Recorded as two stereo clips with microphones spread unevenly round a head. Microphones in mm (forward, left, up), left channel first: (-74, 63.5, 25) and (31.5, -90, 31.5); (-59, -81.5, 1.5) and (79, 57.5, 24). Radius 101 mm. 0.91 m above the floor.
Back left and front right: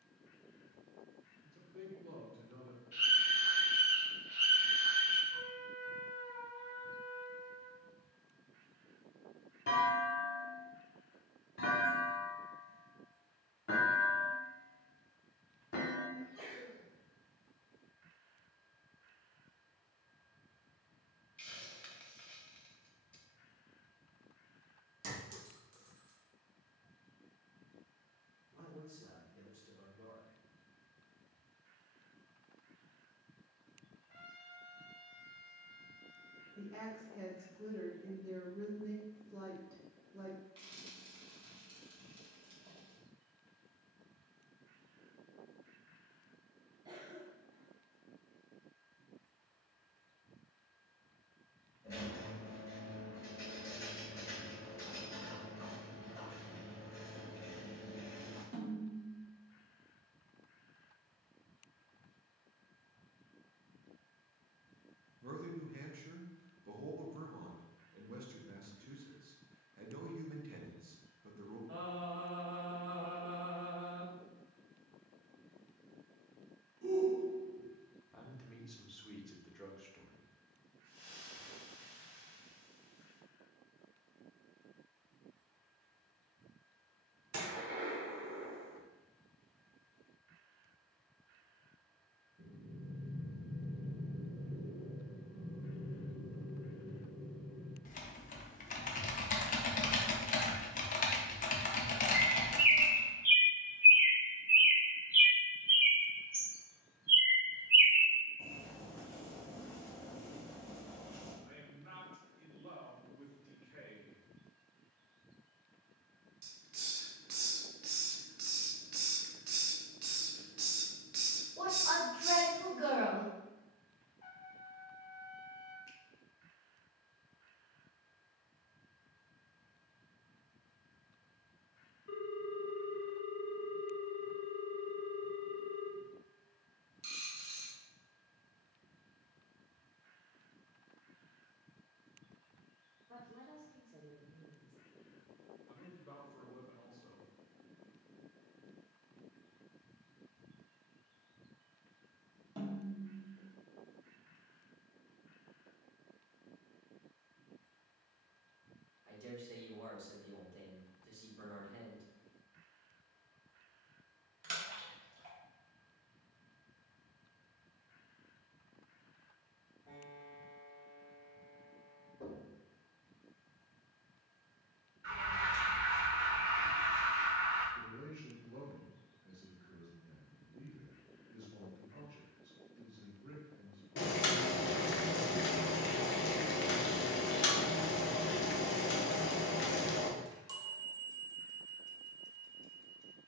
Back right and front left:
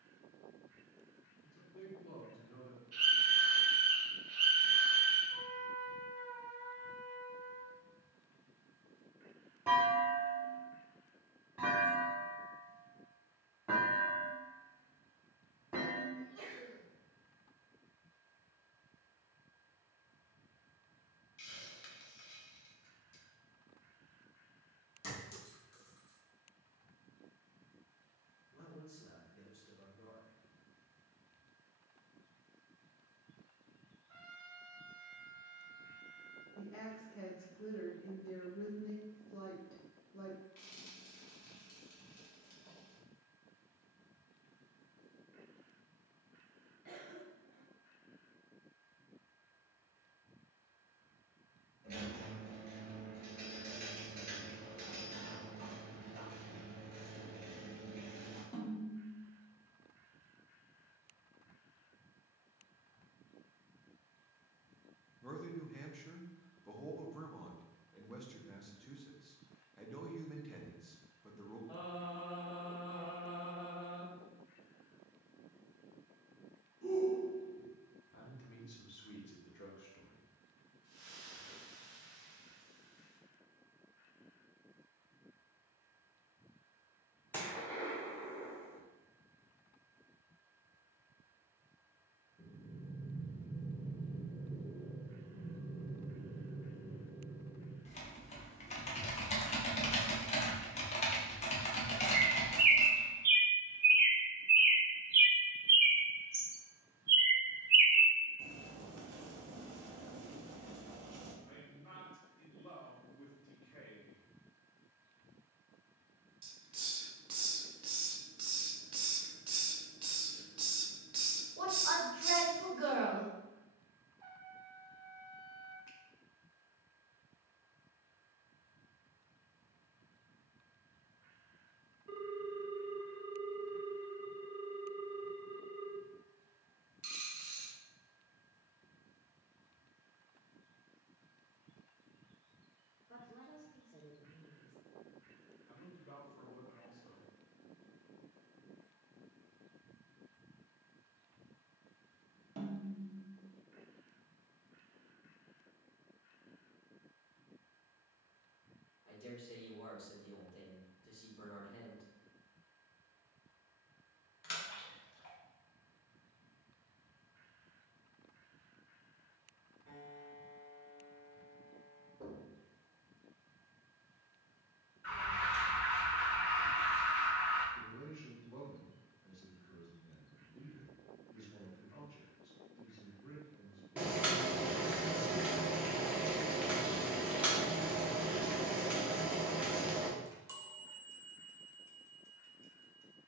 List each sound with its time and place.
1.4 s a man speaking: 85° right, 1.9 m
2.9 s a scream: 85° left, 1.3 m
5.3 s a trumpet: 80° left, 1.6 m
9.7 s a clunk: 115° left, 1.1 m
16.1 s a sneeze: 35° left, 1.2 m
21.4 s a hiss: 155° right, 0.7 m
25.0 s a clink: 95° right, 1.0 m
28.5 s a man speaking: 130° right, 1.2 m
34.1 s a trumpet: 65° left, 1.0 m
36.6 s a woman speaking: 130° right, 1.6 m
40.6 s frying: 110° right, 1.3 m
46.9 s a cough: 10° left, 0.7 m
51.8 s a squeak: 50° left, 1.2 m
58.5 s a snare drum: 70° right, 1.0 m
65.2 s a man speaking: 50° right, 0.8 m
71.7 s singing: 70° right, 1.0 m
76.8 s a shout: 100° right, 1.1 m
78.1 s a man speaking: 150° right, 0.9 m
80.8 s a splash: 65° left, 1.3 m
87.3 s a gunshot: 50° right, 1.1 m
92.4 s breathing: 50° right, 0.8 m
97.8 s typing on a keyboard: 170° left, 0.6 m
102.1 s a bird: 20° left, 0.9 m
108.4 s boiling: 50° left, 0.8 m
111.4 s a man speaking: 70° right, 1.9 m
116.4 s a hiss: 20° right, 0.5 m
121.6 s a woman speaking: 15° left, 1.0 m
124.2 s a trumpet: 95° left, 0.6 m
125.9 s a finger snap: 165° right, 0.9 m
132.1 s a ringtone: 115° left, 0.7 m
137.0 s a dropped coin: straight ahead, 0.6 m
143.1 s a woman speaking: 95° right, 1.8 m
145.7 s a man speaking: 170° right, 0.9 m
152.6 s a snare drum: 5° left, 0.8 m
159.1 s a man speaking: 75° right, 1.6 m
164.4 s a splash: 100° right, 1.0 m
169.9 s a piano: 65° left, 1.7 m
172.2 s knocking: 100° left, 2.0 m
175.0 s an alarm: 60° right, 1.3 m
177.8 s a man speaking: 65° right, 1.7 m
184.0 s boiling: 120° left, 0.5 m
190.2 s a chime: 25° right, 0.6 m